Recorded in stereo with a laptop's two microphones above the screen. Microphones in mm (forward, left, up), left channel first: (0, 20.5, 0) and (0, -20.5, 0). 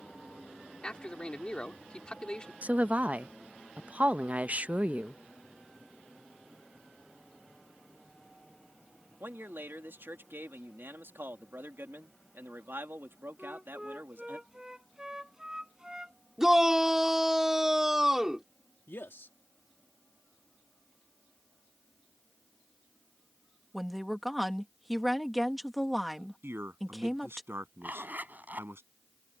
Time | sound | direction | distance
0.8 | a man speaking | 25° left (ahead or behind) | ?
2.6 | a woman speaking | 35° right (ahead or behind) | ?
9.2 | a man speaking | 70° right (ahead or behind) | ?
13.4 | a flute | 15° right (ahead or behind) | ?
16.4 | a shout | 10° right (ahead or behind) | ?
18.9 | a man speaking | 85° left | ?
23.7 | a woman speaking | 5° right (ahead or behind) | ?
26.4 | a man speaking | 75° right (ahead or behind) | ?
27.8 | a zipper | 45° right (ahead or behind) | ?